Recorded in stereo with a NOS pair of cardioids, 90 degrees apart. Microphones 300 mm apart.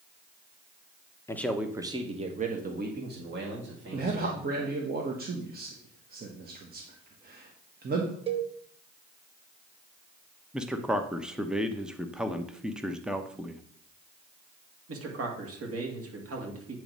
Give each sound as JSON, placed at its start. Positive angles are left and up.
{"t": 1.3, "sound": "a man speaking", "azimuth_deg": 10, "distance_m": 0.7}
{"t": 3.9, "sound": "a man speaking", "azimuth_deg": -30, "distance_m": 1.3}
{"t": 8.3, "sound": "a cowbell", "azimuth_deg": -20, "distance_m": 0.9}
{"t": 10.5, "sound": "a man speaking", "azimuth_deg": 0, "distance_m": 0.7}
{"t": 14.9, "sound": "a man speaking", "azimuth_deg": -50, "distance_m": 2.5}